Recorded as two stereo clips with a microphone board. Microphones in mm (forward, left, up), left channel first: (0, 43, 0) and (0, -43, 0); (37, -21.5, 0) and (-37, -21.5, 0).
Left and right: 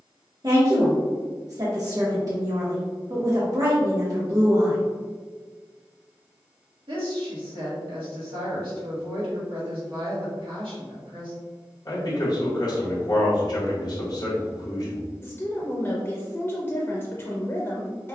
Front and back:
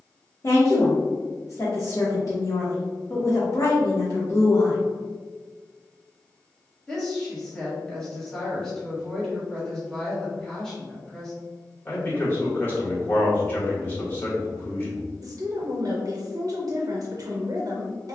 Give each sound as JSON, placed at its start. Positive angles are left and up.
{"t": 0.4, "sound": "a woman speaking", "azimuth_deg": -50, "distance_m": 1.0}
{"t": 6.9, "sound": "a woman speaking", "azimuth_deg": -80, "distance_m": 1.7}
{"t": 11.8, "sound": "a man speaking", "azimuth_deg": 60, "distance_m": 1.6}
{"t": 15.2, "sound": "a woman speaking", "azimuth_deg": 150, "distance_m": 0.6}